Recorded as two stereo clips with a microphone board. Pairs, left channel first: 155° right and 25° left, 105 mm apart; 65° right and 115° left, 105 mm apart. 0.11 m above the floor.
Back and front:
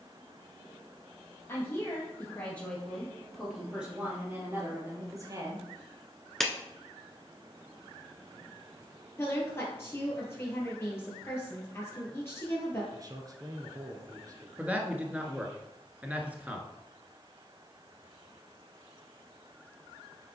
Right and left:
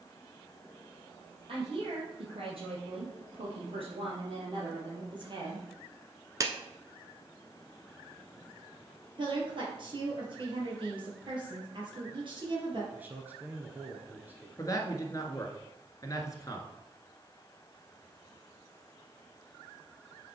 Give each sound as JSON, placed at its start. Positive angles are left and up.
{"t": 1.5, "sound": "a woman speaking", "azimuth_deg": 140, "distance_m": 3.5}
{"t": 6.4, "sound": "a clap", "azimuth_deg": 115, "distance_m": 0.9}
{"t": 9.2, "sound": "a woman speaking", "azimuth_deg": 140, "distance_m": 3.0}
{"t": 12.9, "sound": "a man speaking", "azimuth_deg": 45, "distance_m": 1.3}
{"t": 14.6, "sound": "a man speaking", "azimuth_deg": -45, "distance_m": 1.4}